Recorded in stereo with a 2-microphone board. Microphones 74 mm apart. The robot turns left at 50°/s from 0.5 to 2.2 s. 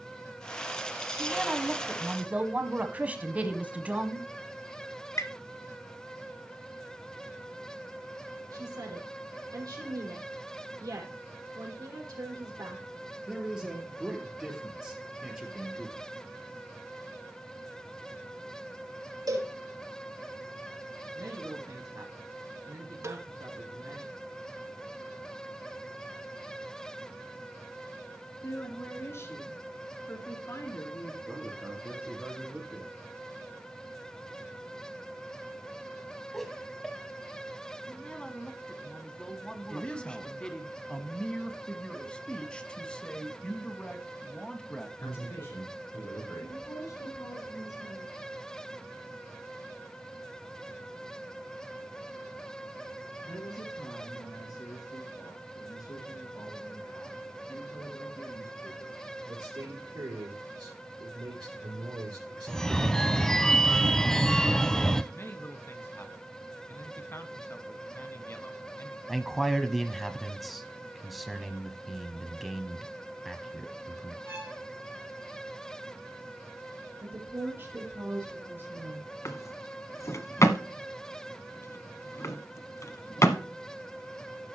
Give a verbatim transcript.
When I looked at one's own, one were a Christian, did he, Mister John? She said it, and she mean it. Yet, when he had turned his back... There is a great difference, answered Vancouver. Many little things happen, and then he found himself with Mary. Who and where is she? For if we find her, we... Some of the contents he hardly looked at. Nana looked at one as though one were... It is, however, a mere figure of speech to say indirect want gratification. Constipation, he will agree. And Polish he calls one's home. There was a time when I seriously thought of researching the following ad in a Philadelphia newspaper. At stated periods, it makes a noise extremely... Many little things happened, and then he found himself with the man in yellow. And I inquired of the inhabitants concerning the fiend and gained accurate information. At the porch they paused once more.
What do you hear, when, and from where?
1.2 s a woman speaking: centre (ahead or behind), 1.1 m; by 4.3 s 20° right (ahead or behind), 1.1 m
5.2 s tapping: 45° left (ahead or behind), 0.5 m
8.5 s a woman speaking: 55° right (ahead or behind), 6 m
13.3 s a man speaking: 10° right (ahead or behind), 4 m
19.3 s a cowbell: 60° right (ahead or behind), 4.5 m
21.1 s a man speaking: 55° right (ahead or behind), 2.5 m
23.0 s a cowbell: 40° right (ahead or behind), 0.5 m
28.4 s a woman speaking: 40° left (ahead or behind), 2.5 m
31.3 s a man speaking: 20° right (ahead or behind), 3.5 m
36.3 s laughter: 5° left (ahead or behind), 1.1 m
37.9 s a woman speaking: 10° left (ahead or behind), 1.4 m
39.7 s a man speaking: 15° left (ahead or behind), 1.3 m
45.0 s a man speaking: 50° left (ahead or behind), 6 m
46.4 s a woman speaking: 50° left (ahead or behind), 2.5 m
53.2 s a woman speaking: 60° left (ahead or behind), 2.5 m
59.3 s a man speaking: 75° right (ahead or behind), 5.5 m
62.5 s a phone ringing: 5° left (ahead or behind), 0.6 m
65.1 s a man speaking: 35° left (ahead or behind), 1.3 m
69.1 s a man speaking: centre (ahead or behind), 1.0 m
74.2 s a violin: 35° right (ahead or behind), 3.5 m
77.0 s a woman speaking: 40° right (ahead or behind), 2.5 m
79.2 s a drawer: 45° left (ahead or behind), 0.9 m